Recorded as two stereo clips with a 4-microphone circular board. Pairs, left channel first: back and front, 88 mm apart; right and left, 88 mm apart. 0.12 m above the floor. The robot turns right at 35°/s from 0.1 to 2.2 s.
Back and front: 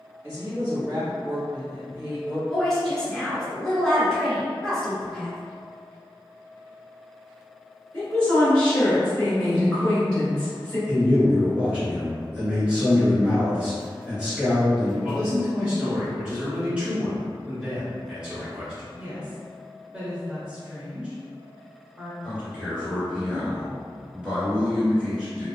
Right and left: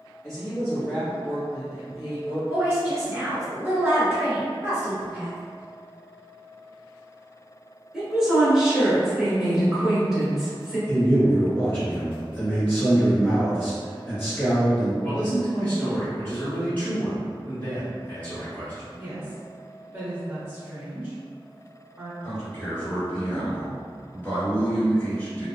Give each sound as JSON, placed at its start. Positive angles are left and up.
{"t": 0.2, "sound": "a woman speaking", "azimuth_deg": -45, "distance_m": 1.8}
{"t": 2.5, "sound": "a woman speaking", "azimuth_deg": 100, "distance_m": 1.5}
{"t": 7.9, "sound": "a woman speaking", "azimuth_deg": 150, "distance_m": 1.2}
{"t": 10.9, "sound": "a man speaking", "azimuth_deg": -55, "distance_m": 1.5}
{"t": 15.0, "sound": "a man speaking", "azimuth_deg": -60, "distance_m": 1.3}
{"t": 18.9, "sound": "a woman speaking", "azimuth_deg": 65, "distance_m": 1.1}
{"t": 22.2, "sound": "a man speaking", "azimuth_deg": -55, "distance_m": 1.6}